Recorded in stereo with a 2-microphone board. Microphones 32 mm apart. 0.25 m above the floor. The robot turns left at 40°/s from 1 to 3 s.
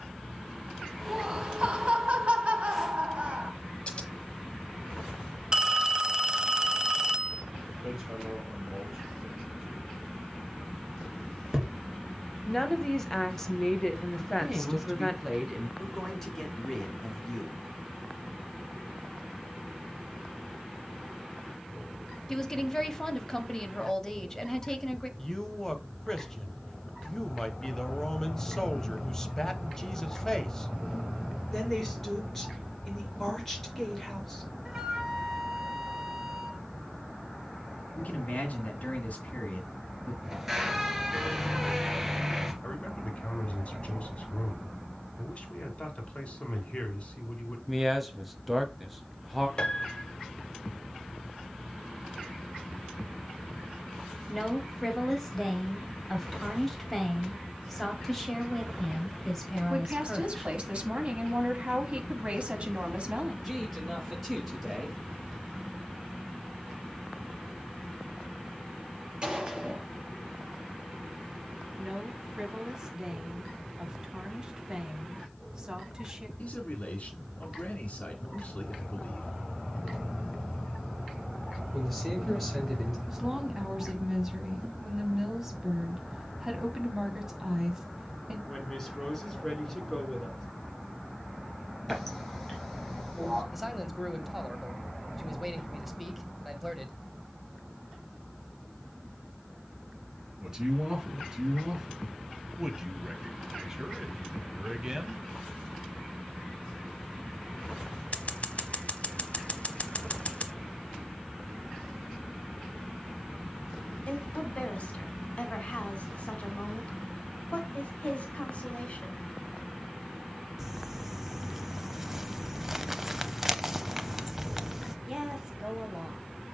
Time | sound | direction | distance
1.1 | laughter | 30° right | 1.6 m
3.9 | scissors | 40° left (ahead or behind) | 1.4 m
5.5 | a phone ringing | 25° right (ahead or behind) | 0.7 m
7.8 | hammering | 20° right (ahead or behind) | 2.5 m
12.5 | a woman speaking | 15° left (ahead or behind) | 1.0 m
14.3 | a woman speaking | 5° right (ahead or behind) | 1.8 m
15.8 | a man speaking | 10° left (ahead or behind) | 3 m
22.3 | a woman speaking | 20° left (ahead or behind) | 1.0 m
25.2 | a man speaking | 20° left (ahead or behind) | 0.9 m
31.5 | a woman speaking | 5° left (ahead or behind) | 3.5 m
34.6 | a flute | 15° right (ahead or behind) | 1.4 m
38.0 | a man speaking | 55° left (ahead or behind) | 2 m
40.2 | a squeak | 15° right (ahead or behind) | 2.5 m
42.6 | a man speaking | 45° left (ahead or behind) | 2 m
47.7 | a man speaking | centre (ahead or behind) | 1.3 m
49.6 | a piano | 35° left (ahead or behind) | 0.9 m
54.3 | a woman speaking | 10° left (ahead or behind) | 1.5 m
59.7 | a woman speaking | 35° right (ahead or behind) | 1.8 m
63.4 | a man speaking | 5° right (ahead or behind) | 5 m
69.2 | a gunshot | 30° right (ahead or behind) | 5.5 m
71.8 | a woman speaking | 20° right (ahead or behind) | 1.6 m
76.4 | a man speaking | 45° left (ahead or behind) | 2 m
81.7 | a man speaking | centre (ahead or behind) | 4.5 m
83.1 | a woman speaking | 15° right (ahead or behind) | 1.8 m
88.5 | a woman speaking | 5° left (ahead or behind) | 3 m
91.9 | a running tap | 10° left (ahead or behind) | 4.5 m
93.5 | a man speaking | centre (ahead or behind) | 1.1 m
100.4 | a man speaking | 20° right (ahead or behind) | 2.5 m
102.6 | a man speaking | 20° right (ahead or behind) | 1.5 m
108.1 | scissors | 50° left (ahead or behind) | 0.9 m
114.1 | a woman speaking | 45° left (ahead or behind) | 2 m
120.6 | crumpling | 10° right (ahead or behind) | 0.6 m
125.1 | a woman speaking | 20° right (ahead or behind) | 1.3 m